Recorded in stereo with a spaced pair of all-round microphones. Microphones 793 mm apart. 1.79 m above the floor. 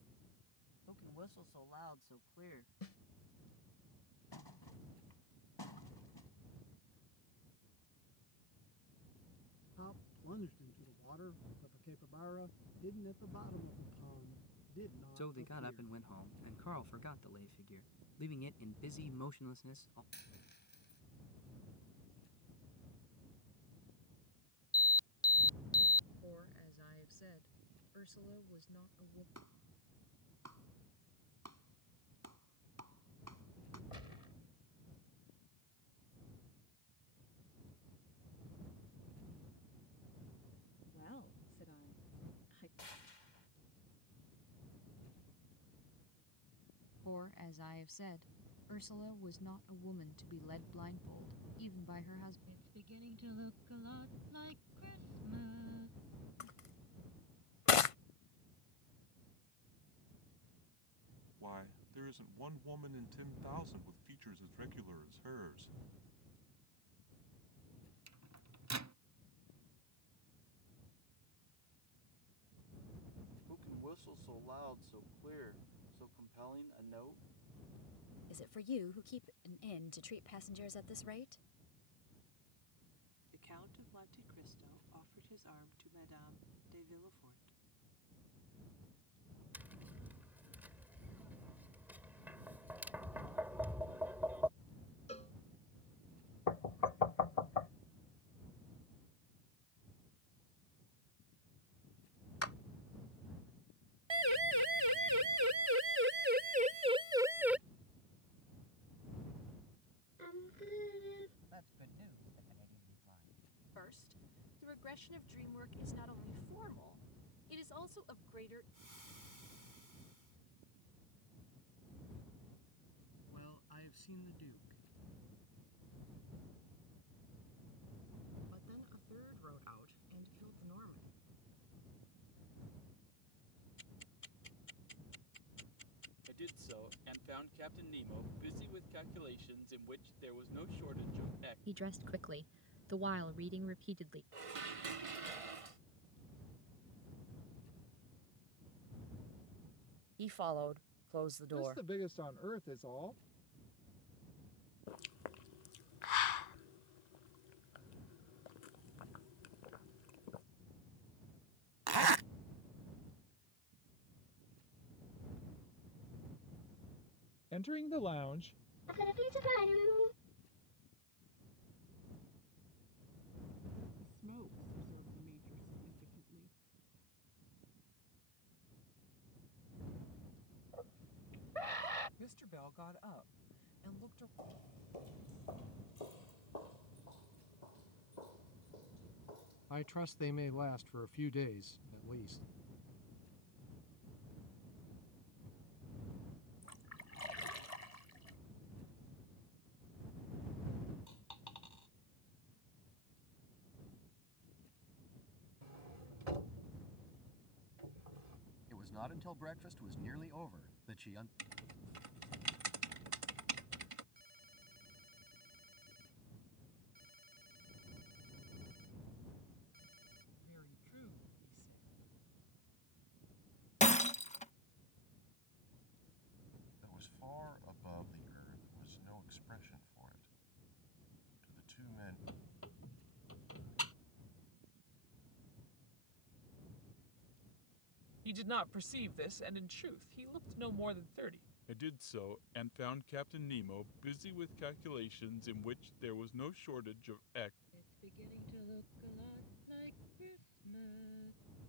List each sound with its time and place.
0.9 s a man speaking: 40° left (ahead or behind); by 2.7 s 20° left (ahead or behind)
2.8 s a snare drum: 50° left (ahead or behind)
4.3 s a thud: 30° left (ahead or behind)
9.8 s a man speaking: 20° left (ahead or behind)
15.2 s a man speaking: 20° left (ahead or behind)
20.1 s a dropped coin: 15° left (ahead or behind)
24.7 s an alarm: 5° left (ahead or behind)
26.2 s a woman speaking: 50° left (ahead or behind)
29.4 s a clap: 20° right (ahead or behind)
33.9 s a gunshot: 40° left (ahead or behind)
40.9 s a woman speaking: 15° left (ahead or behind)
42.8 s a gunshot: 70° left (ahead or behind)
47.0 s a woman speaking: 25° left (ahead or behind)
52.5 s singing: 20° right (ahead or behind)
56.4 s crushing: 45° left (ahead or behind)
61.4 s a man speaking: 30° right (ahead or behind)
68.1 s a microwave: 25° right (ahead or behind)
73.5 s a man speaking: 70° right (ahead or behind)
78.3 s a woman speaking: 50° left (ahead or behind)
83.3 s a woman speaking: 25° right (ahead or behind)
89.5 s tapping: centre (ahead or behind)
95.1 s a cowbell: 10° left (ahead or behind)
96.5 s knocking: 50° left (ahead or behind)
102.4 s a clap: 20° left (ahead or behind)
104.1 s a siren: 35° right (ahead or behind); by 107.6 s centre (ahead or behind)
110.2 s singing: 65° right (ahead or behind)
111.5 s a man speaking: 40° right (ahead or behind)
113.8 s a woman speaking: 70° left (ahead or behind)
118.7 s frying: 90° right
123.3 s a man speaking: 30° left (ahead or behind)
128.5 s a woman speaking: 45° right (ahead or behind)
133.8 s ticking: 75° left (ahead or behind)
136.3 s a man speaking: 75° right (ahead or behind)
141.7 s a woman speaking: 15° right (ahead or behind)
144.3 s dishes clattering: 45° right (ahead or behind)
150.2 s a woman speaking: 50° right (ahead or behind)
151.5 s a woman speaking: 5° left (ahead or behind)
154.9 s a pop: 65° left (ahead or behind)
161.9 s a zipper: 30° right (ahead or behind)
167.5 s a woman speaking: 10° left (ahead or behind)
168.9 s singing: 45° left (ahead or behind)
174.0 s a woman speaking: 10° right (ahead or behind)
180.7 s a scream: 45° right (ahead or behind)
182.2 s a woman speaking: 45° left (ahead or behind)
184.4 s footsteps: 45° left (ahead or behind); by 189.9 s 65° left (ahead or behind)
189.7 s a man speaking: 25° left (ahead or behind)
196.6 s a splash: 50° left (ahead or behind)
201.1 s a dropped coin: 30° left (ahead or behind)
205.6 s a sliding door: 50° right (ahead or behind)
208.7 s a man speaking: centre (ahead or behind)
211.4 s writing: 40° right (ahead or behind)
214.2 s a ringtone: 10° right (ahead or behind)
220.3 s a woman speaking: 25° left (ahead or behind)
223.8 s breaking glass: 10° left (ahead or behind)
226.8 s a man speaking: 35° left (ahead or behind)
232.3 s a squeak: 15° left (ahead or behind)
238.2 s a woman speaking: 45° right (ahead or behind)
241.7 s a man speaking: 60° left (ahead or behind)
247.7 s singing: 55° left (ahead or behind)